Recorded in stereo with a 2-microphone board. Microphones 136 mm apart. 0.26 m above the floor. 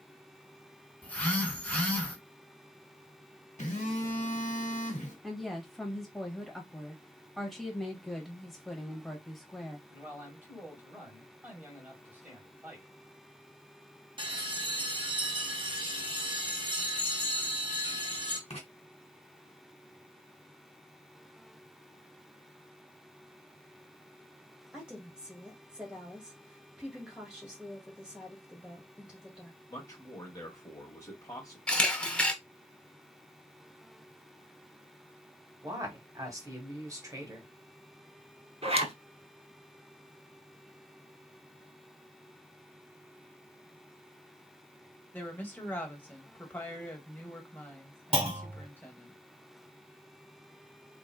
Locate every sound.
1.0 s a phone buzzing: 10° left (ahead or behind), 1.3 m
3.6 s a phone buzzing: 60° left (ahead or behind), 1.0 m
5.2 s a woman speaking: centre (ahead or behind), 1.2 m
9.9 s a man speaking: 15° right (ahead or behind), 1.5 m
14.2 s a bell: 40° right (ahead or behind), 0.7 m
18.5 s writing: 45° left (ahead or behind), 1.5 m
24.7 s a woman speaking: 5° right (ahead or behind), 1.4 m
29.7 s a man speaking: 25° left (ahead or behind), 1.0 m
31.7 s a camera shutter: 5° left (ahead or behind), 0.7 m
35.6 s a woman speaking: 25° right (ahead or behind), 1.2 m
38.6 s a zipper: 45° right (ahead or behind), 0.7 m
45.1 s a woman speaking: 10° left (ahead or behind), 0.9 m
48.1 s a clunk: 45° right (ahead or behind), 1.2 m